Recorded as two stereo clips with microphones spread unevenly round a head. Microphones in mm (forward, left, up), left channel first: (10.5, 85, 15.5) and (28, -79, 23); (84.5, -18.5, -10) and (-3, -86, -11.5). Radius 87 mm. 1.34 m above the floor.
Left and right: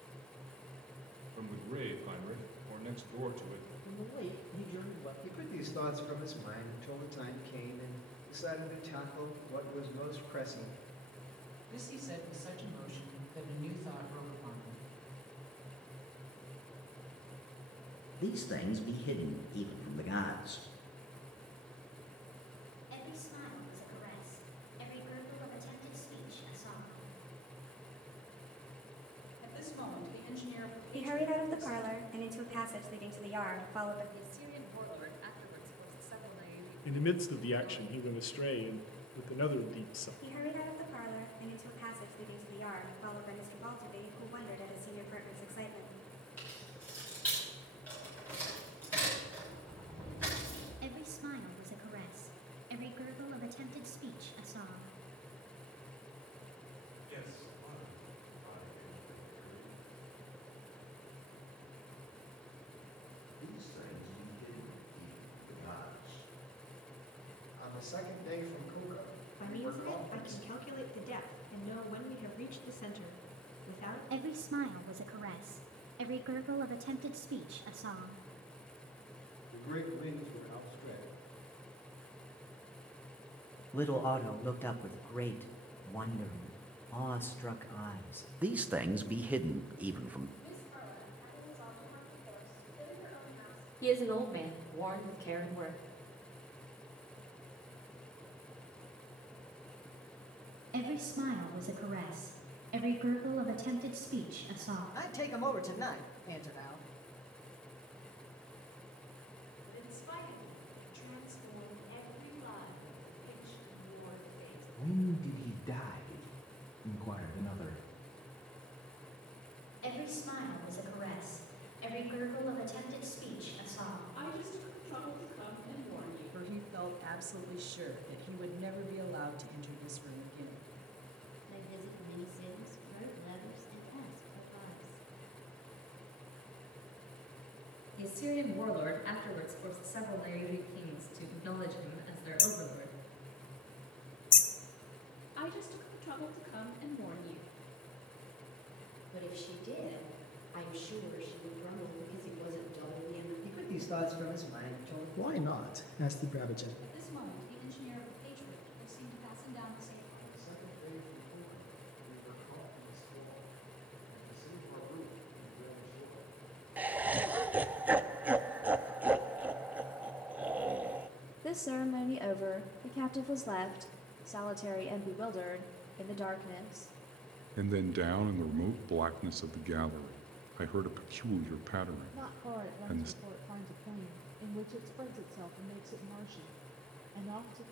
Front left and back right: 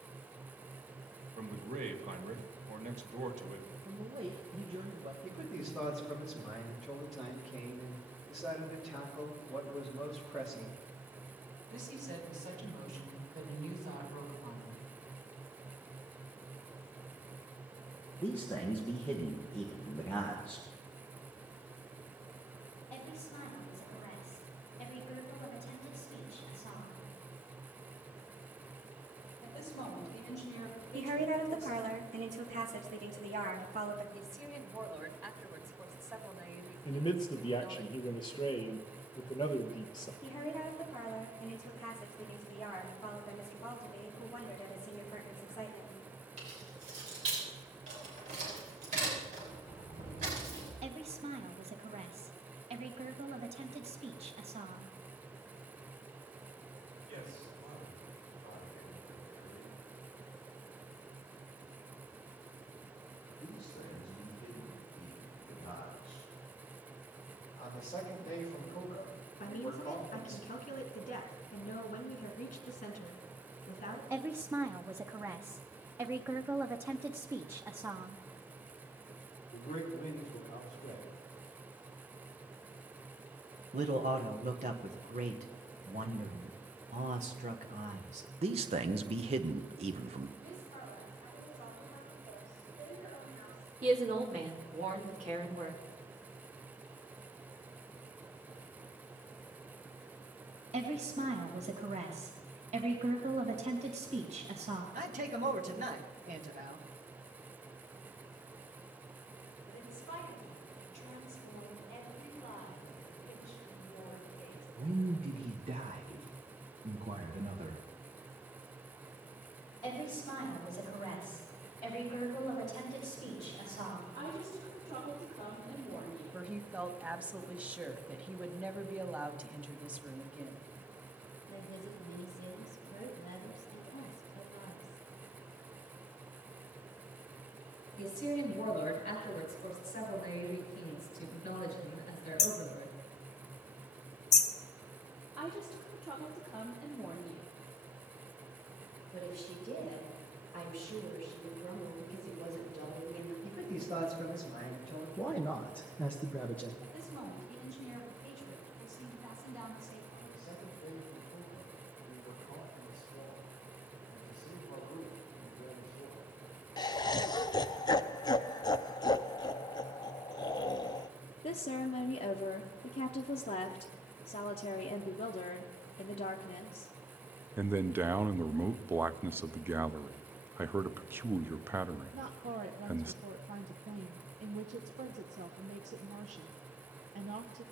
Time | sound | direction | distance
1.4 | a man speaking | 140° right | 2 m
3.9 | a man speaking | 155° left | 1.1 m
5.2 | a man speaking | 125° left | 2.5 m
11.7 | a woman speaking | 175° right | 4.5 m
18.2 | a man speaking | 120° left | 1.2 m
22.9 | a woman speaking | 115° left | 6 m
29.4 | a woman speaking | 110° left | 5 m
30.9 | a woman speaking | 170° right | 2 m
34.1 | a woman speaking | 75° right | 1.5 m
36.9 | a man speaking | 105° left | 0.9 m
40.2 | a woman speaking | 120° left | 3.5 m
46.4 | keys jangling | straight behind | 6 m
50.8 | a woman speaking | 120° right | 1.7 m
57.1 | a man speaking | 160° left | 7.5 m
63.4 | a man speaking | 115° left | 3 m
67.6 | a man speaking | 110° left | 4.5 m
69.4 | a woman speaking | 55° left | 2 m
74.1 | a woman speaking | 70° right | 0.7 m
79.5 | a man speaking | 90° left | 3.5 m
83.7 | a man speaking | 175° left | 1.1 m
88.4 | a man speaking | 165° right | 0.7 m
90.4 | a woman speaking | 165° left | 7 m
93.8 | a woman speaking | 170° left | 2 m
100.7 | a woman speaking | 130° right | 1.9 m
104.9 | a man speaking | 170° left | 1.4 m
109.7 | a woman speaking | 115° left | 5 m
114.8 | a man speaking | 170° left | 0.9 m
119.8 | a woman speaking | 105° left | 6 m
124.2 | a woman speaking | 155° left | 3.5 m
126.3 | a woman speaking | 65° right | 1.4 m
131.5 | a woman speaking | 65° left | 3 m
138.0 | a woman speaking | 75° left | 5.5 m
142.4 | hammering | 60° left | 0.9 m
145.4 | a woman speaking | 135° left | 1.1 m
149.1 | a woman speaking | 145° left | 7 m
153.4 | a man speaking | 155° left | 6 m
155.2 | a man speaking | 120° left | 0.9 m
156.8 | a woman speaking | 145° left | 6 m
160.1 | a man speaking | 80° left | 3 m
166.8 | laughter | 5° right | 0.5 m
171.4 | a woman speaking | 25° left | 0.7 m
177.6 | a man speaking | 75° right | 0.5 m
182.1 | a woman speaking | 155° right | 0.5 m